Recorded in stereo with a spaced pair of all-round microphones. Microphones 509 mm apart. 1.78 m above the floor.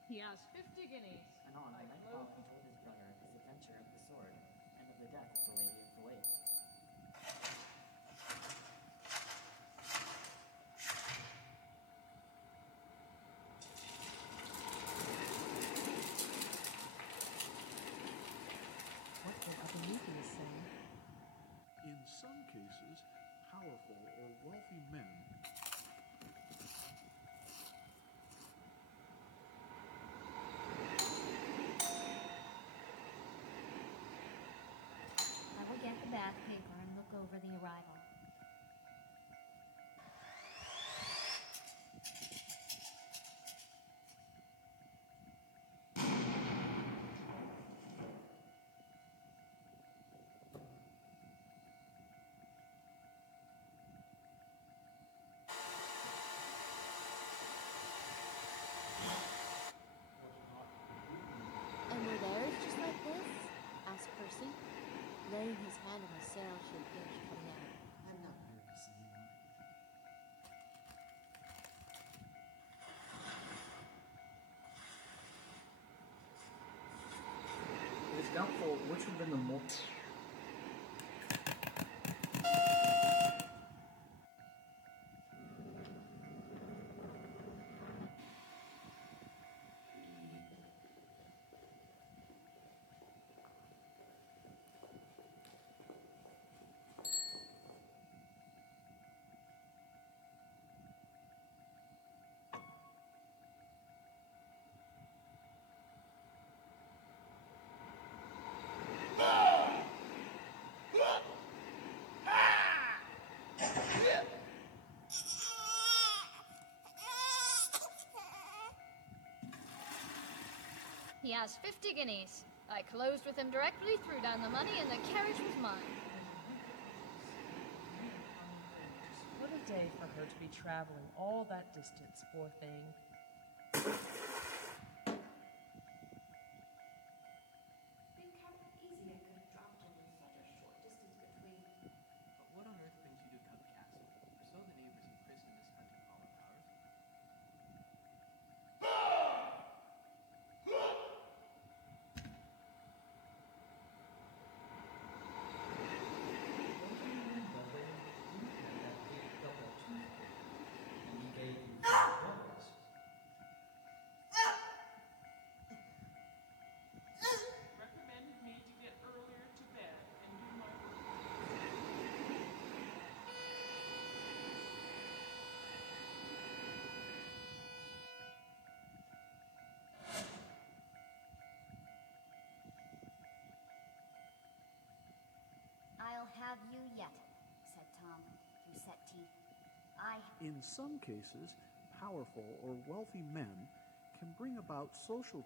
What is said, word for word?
He has fifty guineas. Anon, the knight following told his brother of his adventure of the sword, and of the death of the Lady of the Lake. What will Epimetheus say? In some cases, powerful or wealthy men get the bath paper and look over the arrival. And were theirs just like this? Asked Percy, laying his hand on the sail-shaped dish coming out. I'm not nervous anymore. It is doubtful which would have been the most. He has fifty guineas. I closed with him directly, threw down the money, and the carriage was mine. What a day for her to be traveling all that distance, poor thing. Being Captain Easy, I could have dropped over such a short distance between. But what on earth brings you to Cub Castle? Or so the neighbors have christened this hunting hall of ours. Recommended me to get earlier to bed and do my work. I'll have you yet, said Tom through set teeth. I... In some cases, powerful or wealthy men can bring about social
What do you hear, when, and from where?
0.1 s a woman speaking: 10° left (ahead or behind), 0.6 m; by 2.4 s 80° left, 2 m
1.4 s a man speaking: 45° left (ahead or behind), 3.5 m
5.3 s an alarm: 40° left (ahead or behind), 2 m
7.1 s scissors: 45° right (ahead or behind), 8 m
13.6 s frying: 45° left (ahead or behind), 4 m
19.2 s a woman speaking: 45° left (ahead or behind), 0.8 m
21.8 s a man speaking: 25° left (ahead or behind), 1.3 m
25.4 s chewing: 30° left (ahead or behind), 0.7 m
31.0 s a doorbell: 60° right (ahead or behind), 4 m
35.6 s a woman speaking: 55° left (ahead or behind), 1.6 m
40.0 s sawing: 50° left (ahead or behind), 3 m
41.5 s scissors: 60° left (ahead or behind), 8 m
46.0 s an explosion: 65° left (ahead or behind), 3.5 m
50.5 s a squeak: 10° left (ahead or behind), 1.6 m
55.5 s a hair dryer: 45° left (ahead or behind), 0.7 m
58.7 s a hiss: 35° left (ahead or behind), 7.5 m
60.2 s a man speaking: 60° left (ahead or behind), 4 m
61.9 s a woman speaking: 10° left (ahead or behind), 0.8 m
68.0 s a man speaking: 40° left (ahead or behind), 4.5 m
70.4 s a crack: 30° left (ahead or behind), 1.3 m
72.6 s tearing paper: 35° right (ahead or behind), 6.5 m
78.1 s a man speaking: 5° right (ahead or behind), 3 m
79.7 s a whoosh: 20° left (ahead or behind), 1.3 m
81.0 s a zipper: 50° left (ahead or behind), 0.9 m
82.4 s an alarm: 45° right (ahead or behind), 3.5 m
85.3 s snoring: 25° left (ahead or behind), 2 m
88.2 s singing: 50° right (ahead or behind), 4 m
90.5 s running footsteps: 25° left (ahead or behind), 9.5 m; by 97.8 s 40° left (ahead or behind), 5 m
97.0 s a bicycle bell: 35° left (ahead or behind), 4 m
102.5 s a piano: 50° left (ahead or behind), 1.1 m
109.2 s a scream: 60° right (ahead or behind), 1.4 m
113.6 s tearing paper: 15° left (ahead or behind), 3.5 m
115.1 s a baby crying: 40° right (ahead or behind), 0.8 m
119.4 s a toilet flushing: 50° left (ahead or behind), 0.6 m
121.2 s a woman speaking: 80° right, 0.7 m
126.0 s a woman speaking: 70° left (ahead or behind), 3.5 m
129.4 s a woman speaking: 65° right (ahead or behind), 1.2 m
133.7 s a splash: 5° right (ahead or behind), 1.7 m
135.1 s a door slam: 10° left (ahead or behind), 1.3 m
138.2 s a woman speaking: 35° left (ahead or behind), 7 m
142.4 s a man speaking: 50° right (ahead or behind), 2.5 m
148.8 s a scream: 65° left (ahead or behind), 4 m
152.2 s a thud: 30° left (ahead or behind), 1.8 m
156.8 s a man speaking: 25° left (ahead or behind), 9 m
161.8 s a shout: 40° right (ahead or behind), 3 m
167.8 s a woman speaking: 50° left (ahead or behind), 4.5 m
173.3 s a violin: 25° right (ahead or behind), 2 m
179.9 s a whoosh: 65° right (ahead or behind), 4 m
186.0 s a woman speaking: 55° left (ahead or behind), 1.7 m
190.4 s a man speaking: 5° left (ahead or behind), 0.6 m